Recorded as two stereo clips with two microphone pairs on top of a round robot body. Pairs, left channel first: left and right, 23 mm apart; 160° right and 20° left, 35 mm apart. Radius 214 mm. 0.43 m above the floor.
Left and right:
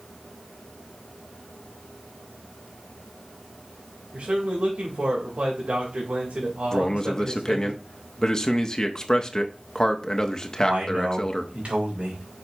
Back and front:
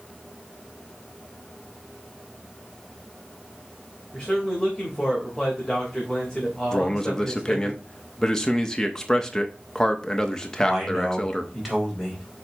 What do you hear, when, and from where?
4.1 s a man speaking: 80° right, 3 m
6.7 s a man speaking: 130° left, 1.3 m
10.6 s a man speaking: 70° right, 4.5 m